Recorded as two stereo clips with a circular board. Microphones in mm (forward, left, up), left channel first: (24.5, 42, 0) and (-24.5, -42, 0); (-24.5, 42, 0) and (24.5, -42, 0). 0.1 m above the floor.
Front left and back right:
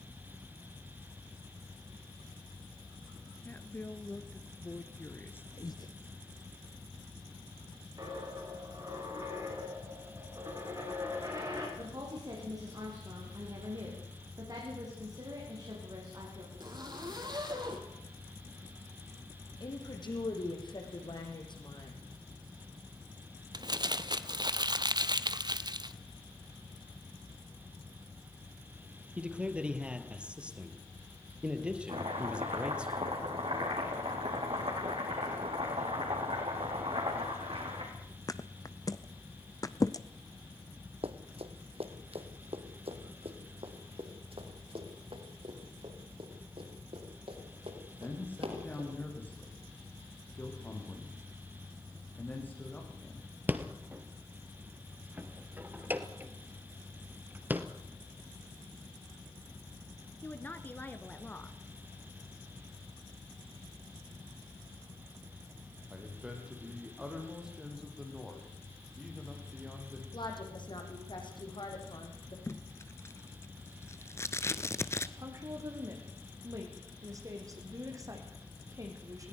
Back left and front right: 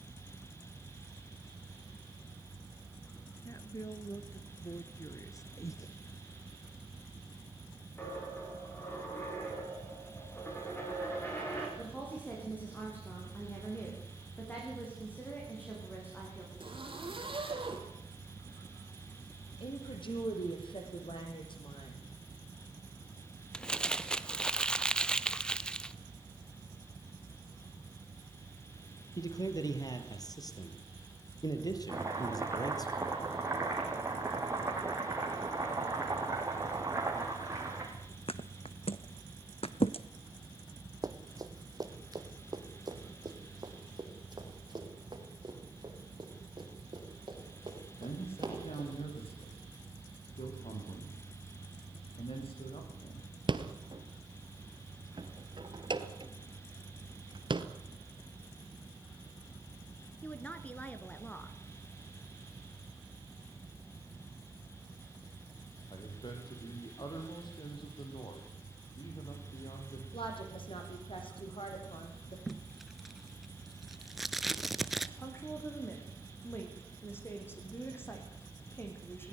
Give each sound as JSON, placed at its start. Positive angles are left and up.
{"t": 3.5, "sound": "a woman speaking", "azimuth_deg": 110, "distance_m": 1.2}
{"t": 5.6, "sound": "breathing", "azimuth_deg": 75, "distance_m": 1.5}
{"t": 8.0, "sound": "a dropped coin", "azimuth_deg": -175, "distance_m": 7.5}
{"t": 11.8, "sound": "a woman speaking", "azimuth_deg": -170, "distance_m": 6.5}
{"t": 16.6, "sound": "a zipper", "azimuth_deg": -80, "distance_m": 3.0}
{"t": 19.6, "sound": "a woman speaking", "azimuth_deg": 90, "distance_m": 5.0}
{"t": 23.5, "sound": "crumpling", "azimuth_deg": -160, "distance_m": 0.6}
{"t": 29.2, "sound": "a man speaking", "azimuth_deg": 160, "distance_m": 2.0}
{"t": 31.9, "sound": "chopping", "azimuth_deg": -120, "distance_m": 4.5}
{"t": 38.3, "sound": "a thud", "azimuth_deg": 110, "distance_m": 0.8}
{"t": 41.0, "sound": "running footsteps", "azimuth_deg": -110, "distance_m": 1.5}
{"t": 48.0, "sound": "a man speaking", "azimuth_deg": 130, "distance_m": 6.0}
{"t": 53.5, "sound": "a rattle", "azimuth_deg": -55, "distance_m": 1.3}
{"t": 60.2, "sound": "a woman speaking", "azimuth_deg": 75, "distance_m": 1.3}
{"t": 65.9, "sound": "a man speaking", "azimuth_deg": 155, "distance_m": 4.5}
{"t": 70.1, "sound": "a woman speaking", "azimuth_deg": 95, "distance_m": 5.0}
{"t": 72.5, "sound": "tape being pulled", "azimuth_deg": 25, "distance_m": 0.8}
{"t": 75.2, "sound": "a woman speaking", "azimuth_deg": -175, "distance_m": 4.5}